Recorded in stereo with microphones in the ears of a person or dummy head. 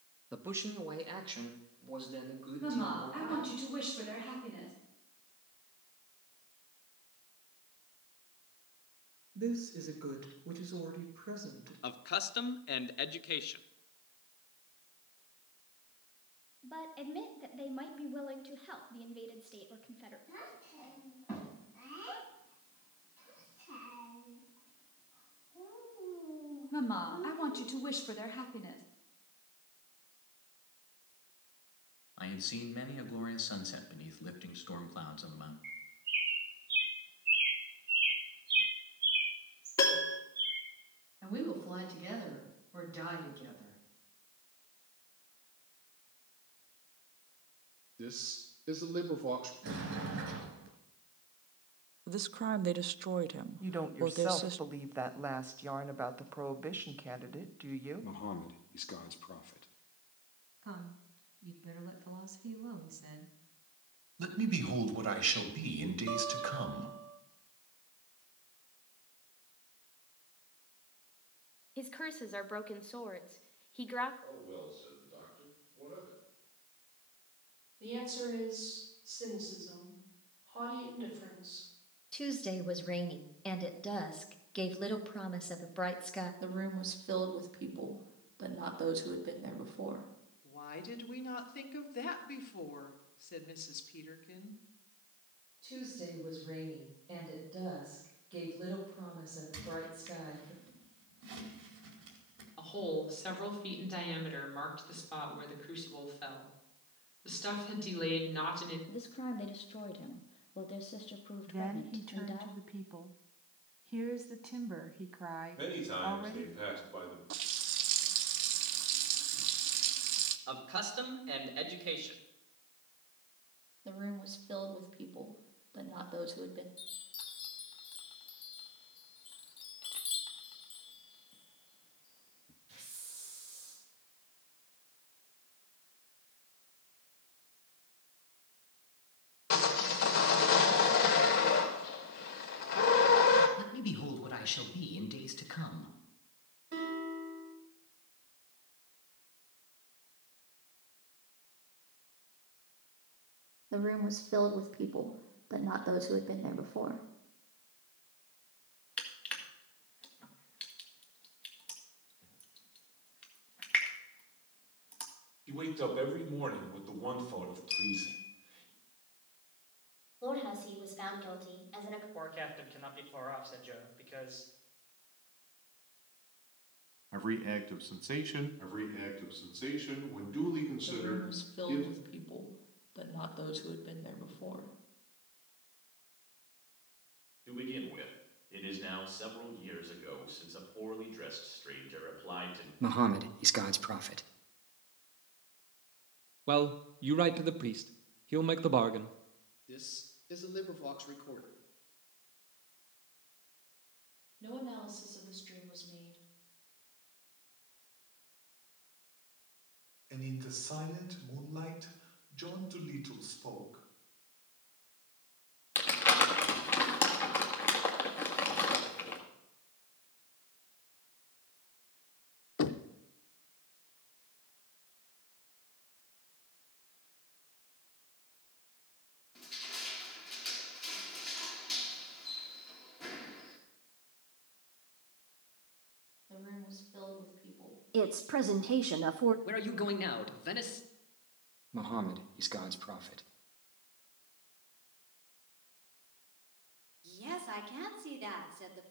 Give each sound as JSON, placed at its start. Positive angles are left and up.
{"t": 0.3, "sound": "a man speaking", "side_deg": -10, "distance_m": 0.7}
{"t": 2.6, "sound": "a woman speaking", "side_deg": -10, "distance_m": 6.0}
{"t": 9.3, "sound": "a woman speaking", "side_deg": -60, "distance_m": 2.5}
{"t": 11.8, "sound": "a man speaking", "side_deg": 45, "distance_m": 0.7}
{"t": 16.6, "sound": "a woman speaking", "side_deg": -5, "distance_m": 1.2}
{"t": 20.3, "sound": "a child speaking", "side_deg": -15, "distance_m": 8.0}
{"t": 26.7, "sound": "a woman speaking", "side_deg": 15, "distance_m": 1.6}
{"t": 32.2, "sound": "a man speaking", "side_deg": 70, "distance_m": 1.6}
{"t": 35.6, "sound": "a bird", "side_deg": -60, "distance_m": 4.0}
{"t": 39.8, "sound": "a piano", "side_deg": 15, "distance_m": 2.0}
{"t": 41.2, "sound": "a woman speaking", "side_deg": -20, "distance_m": 8.0}
{"t": 48.0, "sound": "a man speaking", "side_deg": -50, "distance_m": 1.0}
{"t": 49.6, "sound": "a sliding door", "side_deg": -55, "distance_m": 2.5}
{"t": 52.1, "sound": "a woman speaking", "side_deg": -50, "distance_m": 0.5}
{"t": 53.6, "sound": "a woman speaking", "side_deg": -5, "distance_m": 0.5}
{"t": 58.0, "sound": "a man speaking", "side_deg": 45, "distance_m": 0.7}
{"t": 60.6, "sound": "a woman speaking", "side_deg": -65, "distance_m": 2.0}
{"t": 64.2, "sound": "a man speaking", "side_deg": -70, "distance_m": 1.8}
{"t": 66.1, "sound": "a guitar", "side_deg": -65, "distance_m": 1.6}
{"t": 71.8, "sound": "a woman speaking", "side_deg": 0, "distance_m": 1.1}
{"t": 74.2, "sound": "a man speaking", "side_deg": -40, "distance_m": 6.0}
{"t": 77.8, "sound": "a woman speaking", "side_deg": -45, "distance_m": 6.5}
{"t": 82.1, "sound": "a woman speaking", "side_deg": 0, "distance_m": 1.8}
{"t": 86.4, "sound": "a woman speaking", "side_deg": -70, "distance_m": 2.5}
{"t": 90.4, "sound": "a woman speaking", "side_deg": 45, "distance_m": 1.7}
{"t": 95.6, "sound": "a woman speaking", "side_deg": -30, "distance_m": 5.0}
{"t": 99.5, "sound": "a squeak", "side_deg": -65, "distance_m": 2.5}
{"t": 102.6, "sound": "a woman speaking", "side_deg": 0, "distance_m": 4.5}
{"t": 108.9, "sound": "a woman speaking", "side_deg": 30, "distance_m": 0.9}
{"t": 111.5, "sound": "a woman speaking", "side_deg": -20, "distance_m": 0.7}
{"t": 115.6, "sound": "a man speaking", "side_deg": -30, "distance_m": 7.0}
{"t": 117.3, "sound": "a running tap", "side_deg": -65, "distance_m": 0.7}
{"t": 120.5, "sound": "a man speaking", "side_deg": -85, "distance_m": 2.5}
{"t": 123.8, "sound": "a woman speaking", "side_deg": -35, "distance_m": 2.0}
{"t": 126.8, "sound": "a chime", "side_deg": 25, "distance_m": 1.0}
{"t": 132.7, "sound": "a hiss", "side_deg": -40, "distance_m": 6.0}
{"t": 139.5, "sound": "sawing", "side_deg": 50, "distance_m": 1.9}
{"t": 143.6, "sound": "a man speaking", "side_deg": 70, "distance_m": 1.6}
{"t": 146.7, "sound": "a guitar", "side_deg": -55, "distance_m": 6.0}
{"t": 153.7, "sound": "a woman speaking", "side_deg": -70, "distance_m": 0.9}
{"t": 159.0, "sound": "crushing", "side_deg": 5, "distance_m": 1.8}
{"t": 165.5, "sound": "a man speaking", "side_deg": -35, "distance_m": 4.0}
{"t": 167.7, "sound": "a clink", "side_deg": 30, "distance_m": 1.2}
{"t": 170.2, "sound": "a woman speaking", "side_deg": -10, "distance_m": 7.0}
{"t": 172.1, "sound": "a man speaking", "side_deg": -15, "distance_m": 3.5}
{"t": 177.1, "sound": "a man speaking", "side_deg": -35, "distance_m": 0.8}
{"t": 178.6, "sound": "a man speaking", "side_deg": -30, "distance_m": 7.0}
{"t": 180.9, "sound": "a woman speaking", "side_deg": 30, "distance_m": 1.9}
{"t": 187.5, "sound": "a man speaking", "side_deg": -20, "distance_m": 4.5}
{"t": 192.8, "sound": "a man speaking", "side_deg": -65, "distance_m": 1.0}
{"t": 196.5, "sound": "a man speaking", "side_deg": -50, "distance_m": 0.5}
{"t": 199.7, "sound": "a man speaking", "side_deg": 40, "distance_m": 1.5}
{"t": 204.4, "sound": "a woman speaking", "side_deg": -35, "distance_m": 8.0}
{"t": 210.1, "sound": "a man speaking", "side_deg": -65, "distance_m": 4.0}
{"t": 215.8, "sound": "crumpling", "side_deg": 10, "distance_m": 1.7}
{"t": 222.6, "sound": "knocking", "side_deg": 70, "distance_m": 0.6}
{"t": 229.3, "sound": "crushing", "side_deg": 0, "distance_m": 1.8}
{"t": 236.3, "sound": "a woman speaking", "side_deg": -25, "distance_m": 7.5}
{"t": 237.9, "sound": "a woman speaking", "side_deg": -70, "distance_m": 0.6}
{"t": 239.4, "sound": "a man speaking", "side_deg": 45, "distance_m": 1.3}
{"t": 241.7, "sound": "a man speaking", "side_deg": -30, "distance_m": 1.0}
{"t": 247.0, "sound": "a woman speaking", "side_deg": -65, "distance_m": 2.5}